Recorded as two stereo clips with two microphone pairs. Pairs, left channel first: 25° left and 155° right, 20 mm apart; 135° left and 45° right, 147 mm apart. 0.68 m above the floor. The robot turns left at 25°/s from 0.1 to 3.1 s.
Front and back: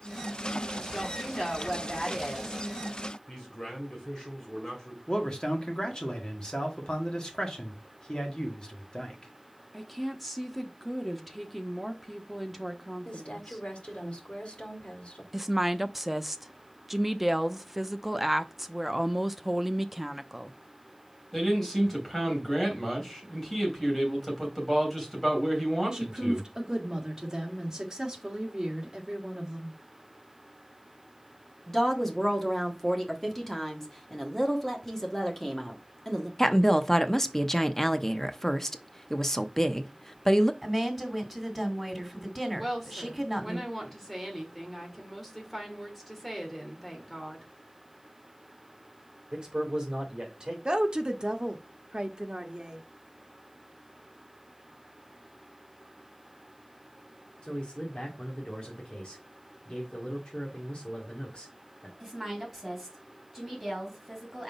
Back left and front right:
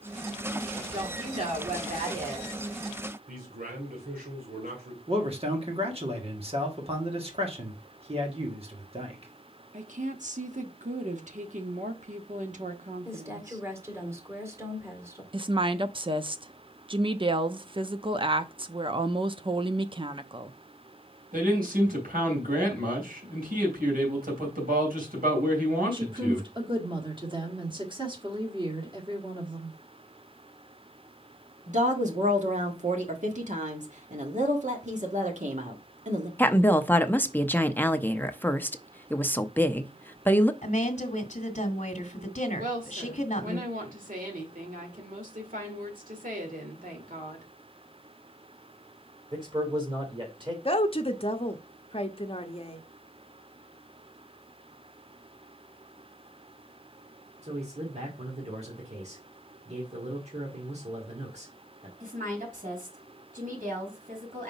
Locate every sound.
0.9 s a woman speaking: straight ahead, 2 m; by 2.6 s 40° right, 2 m
3.3 s a man speaking: 35° right, 3 m
5.1 s a man speaking: 10° right, 1.8 m
9.7 s a woman speaking: 55° right, 1.2 m
13.1 s a woman speaking: 25° left, 1.8 m
15.3 s a woman speaking: 65° right, 0.5 m
21.3 s a man speaking: 55° right, 3 m
25.9 s a woman speaking: 100° right, 2 m
31.7 s a woman speaking: 45° right, 1.6 m
36.4 s a woman speaking: 70° left, 0.7 m
40.6 s a woman speaking: 105° left, 1.8 m
42.6 s a woman speaking: 60° right, 2 m
49.3 s a man speaking: 100° right, 3 m
50.6 s a woman speaking: 170° left, 0.7 m
57.4 s a man speaking: 5° right, 1.8 m
62.0 s a woman speaking: 70° right, 4 m